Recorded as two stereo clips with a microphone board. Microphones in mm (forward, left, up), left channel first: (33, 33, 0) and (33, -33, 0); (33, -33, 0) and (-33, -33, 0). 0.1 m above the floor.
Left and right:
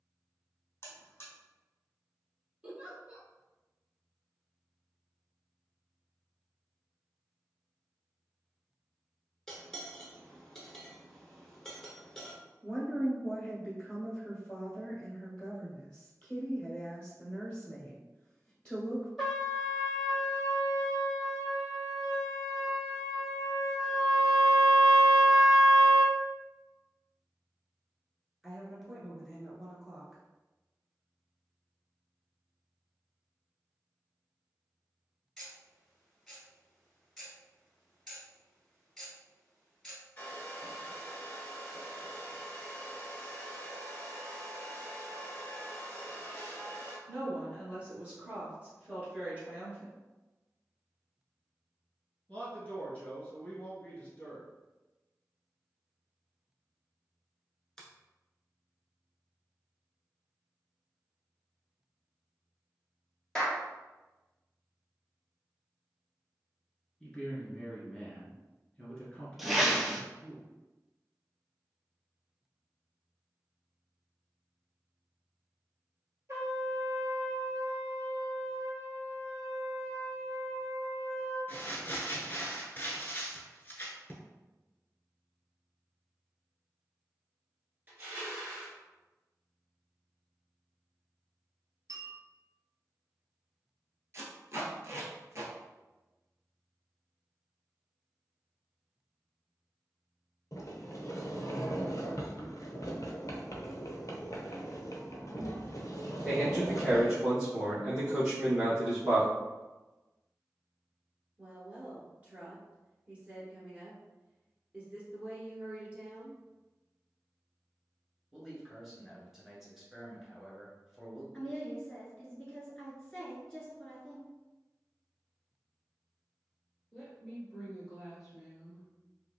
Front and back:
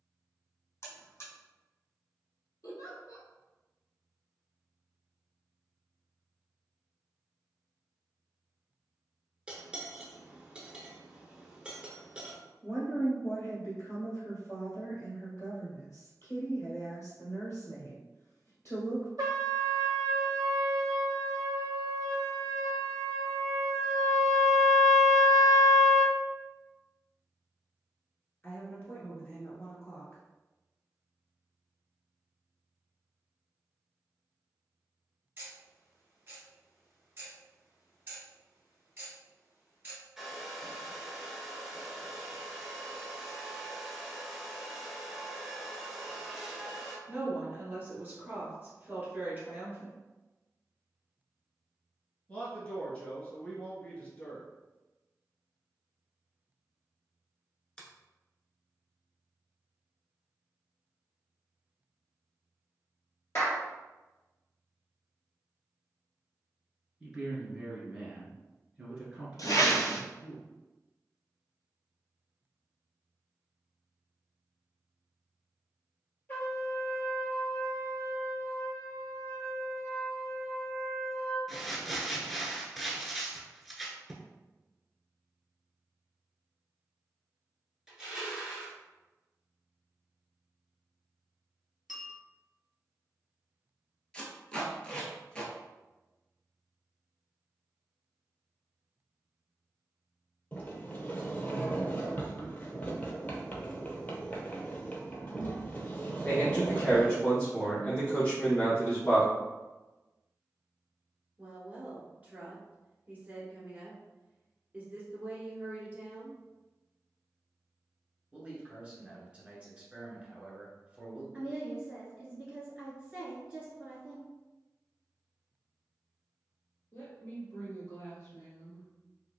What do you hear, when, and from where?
0.8 s a buzzer: 40° left, 1.2 m
2.6 s a giggle: 20° right, 1.0 m
9.5 s cutlery clinking: 150° left, 0.6 m
12.6 s a woman speaking: 20° left, 1.5 m
19.2 s a trumpet: straight behind, 0.9 m
28.4 s a woman speaking: 10° right, 1.2 m
35.4 s ticking: straight behind, 1.6 m
40.2 s a hair dryer: 95° left, 0.7 m
47.1 s a woman speaking: 140° right, 1.7 m
52.3 s a man speaking: 50° left, 1.3 m
57.8 s a finger snap: 30° left, 0.9 m
63.4 s a clap: 10° left, 1.6 m
67.0 s a man speaking: 135° left, 1.6 m
69.4 s a whoosh: 5° right, 0.6 m
76.3 s a trumpet: 55° right, 1.1 m
81.5 s crumpling: 90° left, 0.6 m
87.9 s crushing: 105° right, 1.1 m
91.9 s a bell: 90° right, 1.2 m
94.1 s tape being pulled: 70° right, 0.9 m
100.5 s a sliding door: 60° left, 0.5 m
106.2 s a man speaking: 30° right, 1.2 m
111.4 s a woman speaking: 135° right, 1.3 m
118.3 s a man speaking: 165° right, 1.1 m
121.3 s a woman speaking: 140° left, 1.1 m
126.9 s a woman speaking: 10° right, 1.8 m